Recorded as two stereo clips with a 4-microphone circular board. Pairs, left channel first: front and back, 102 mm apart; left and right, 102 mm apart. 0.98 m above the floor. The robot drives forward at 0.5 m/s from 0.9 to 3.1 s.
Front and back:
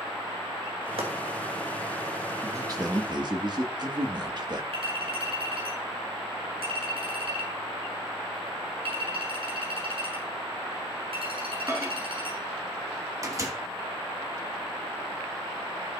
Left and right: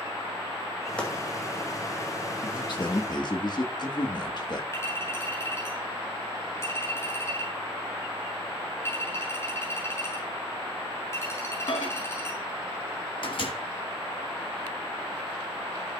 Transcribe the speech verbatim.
Perhaps then he pays a visit every night then.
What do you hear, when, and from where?
1.0 s chopping: 170° left, 2 m
2.4 s a man speaking: 120° left, 1.0 m; by 4.6 s 135° left, 1.2 m
4.7 s a clink: 155° left, 6.5 m
11.7 s a microwave: 120° left, 1.2 m